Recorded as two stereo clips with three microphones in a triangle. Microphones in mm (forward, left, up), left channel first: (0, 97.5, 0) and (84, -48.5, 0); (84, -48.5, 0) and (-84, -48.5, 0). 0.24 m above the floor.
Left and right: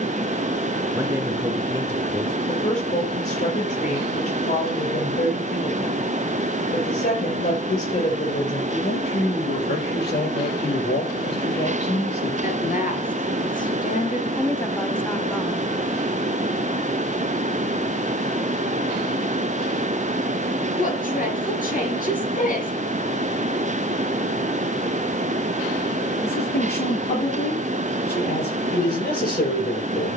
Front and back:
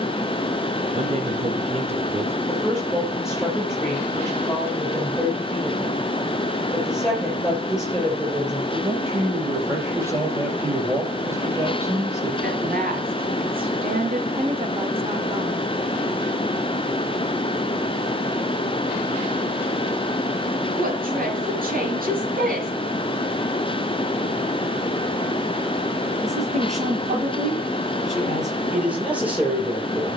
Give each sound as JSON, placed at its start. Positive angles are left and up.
{"t": 0.9, "sound": "a man speaking", "azimuth_deg": -135, "distance_m": 3.5}
{"t": 2.5, "sound": "a woman speaking", "azimuth_deg": 90, "distance_m": 5.0}
{"t": 8.7, "sound": "a man speaking", "azimuth_deg": 105, "distance_m": 7.0}
{"t": 12.4, "sound": "a woman speaking", "azimuth_deg": 155, "distance_m": 3.5}
{"t": 14.4, "sound": "a woman speaking", "azimuth_deg": -175, "distance_m": 1.3}
{"t": 20.8, "sound": "a woman speaking", "azimuth_deg": 150, "distance_m": 5.0}
{"t": 26.2, "sound": "a woman speaking", "azimuth_deg": 135, "distance_m": 6.5}
{"t": 28.7, "sound": "a man speaking", "azimuth_deg": 100, "distance_m": 6.5}